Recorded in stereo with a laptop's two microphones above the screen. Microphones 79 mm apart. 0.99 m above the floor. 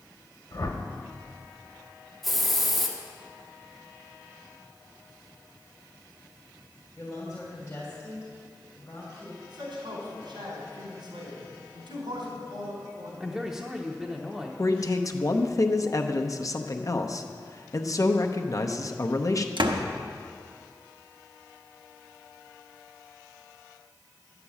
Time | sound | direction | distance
0.5 | a whoosh | 50° left (ahead or behind) | 1.3 m
2.2 | a hiss | centre (ahead or behind) | 1.6 m
7.0 | a woman speaking | 25° left (ahead or behind) | 3 m
9.4 | a man speaking | 80° right | 4 m
13.2 | a man speaking | 5° right (ahead or behind) | 0.7 m
14.6 | a man speaking | 45° left (ahead or behind) | 0.8 m
19.6 | a door slam | 80° right | 0.8 m